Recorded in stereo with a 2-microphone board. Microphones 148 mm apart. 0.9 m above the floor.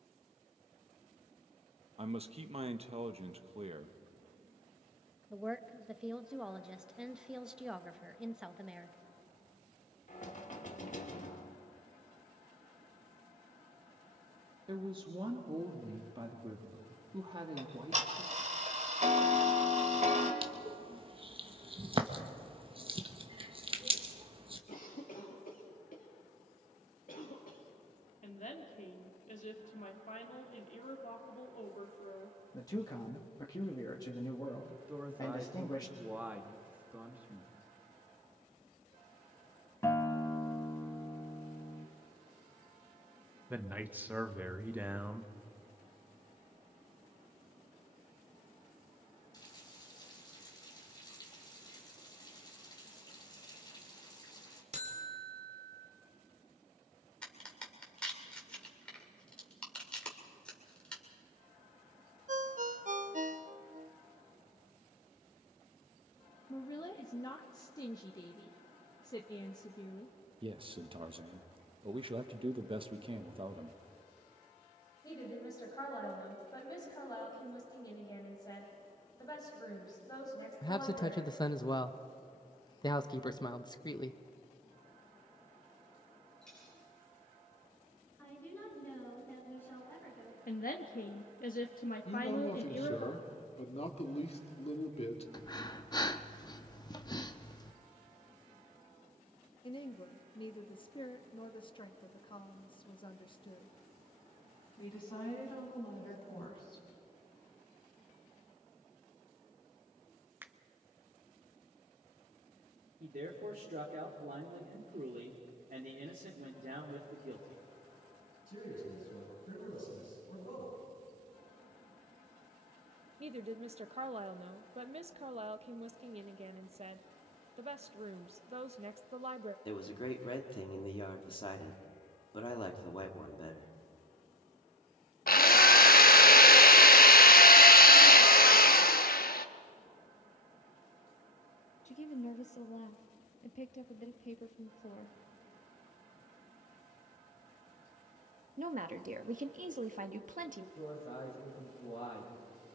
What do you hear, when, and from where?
2.0 s a man speaking: 45° right (ahead or behind), 0.9 m
5.3 s a woman speaking: 5° right (ahead or behind), 0.9 m
10.1 s knocking: 55° left (ahead or behind), 1.4 m
14.7 s a woman speaking: 35° right (ahead or behind), 1.6 m
17.6 s ticking: 50° right (ahead or behind), 1.8 m
20.4 s crushing: 35° right (ahead or behind), 1.1 m
24.7 s a cough: 65° left (ahead or behind), 2 m
28.2 s a woman speaking: 55° left (ahead or behind), 2.5 m
32.5 s a man speaking: 25° left (ahead or behind), 1.5 m
34.9 s a man speaking: 10° right (ahead or behind), 1.7 m
39.8 s a guitar: 20° left (ahead or behind), 0.9 m
43.5 s a man speaking: 15° right (ahead or behind), 0.9 m
49.3 s a running tap: 25° left (ahead or behind), 3 m
54.7 s a buzzer: 50° right (ahead or behind), 2.5 m
57.2 s a crack: 5° left (ahead or behind), 2.5 m
62.3 s a ringtone: 60° right (ahead or behind), 0.8 m
66.5 s a woman speaking: 25° left (ahead or behind), 1.0 m
70.4 s a man speaking: 35° right (ahead or behind), 1.0 m
75.0 s a woman speaking: 25° left (ahead or behind), 5 m
80.6 s a man speaking: 30° left (ahead or behind), 0.7 m
86.4 s a dropped coin: 5° left (ahead or behind), 9 m
88.2 s a woman speaking: 15° left (ahead or behind), 8.5 m
90.5 s a woman speaking: 70° left (ahead or behind), 1.0 m
92.0 s a man speaking: 45° left (ahead or behind), 1.9 m
95.3 s breathing: 30° left (ahead or behind), 0.8 m
99.6 s a woman speaking: 35° left (ahead or behind), 1.3 m
104.8 s a woman speaking: 30° left (ahead or behind), 7 m
110.4 s a finger snap: 15° right (ahead or behind), 0.7 m
113.0 s a man speaking: 70° right (ahead or behind), 1.9 m
118.5 s a man speaking: 65° left (ahead or behind), 9 m
123.2 s a woman speaking: 45° right (ahead or behind), 0.8 m
129.7 s a man speaking: 35° left (ahead or behind), 1.6 m
135.3 s a drill: 80° left, 0.8 m
141.8 s a woman speaking: 50° left (ahead or behind), 1.1 m
148.6 s a woman speaking: 60° right (ahead or behind), 1.1 m
150.8 s a man speaking: 35° left (ahead or behind), 5 m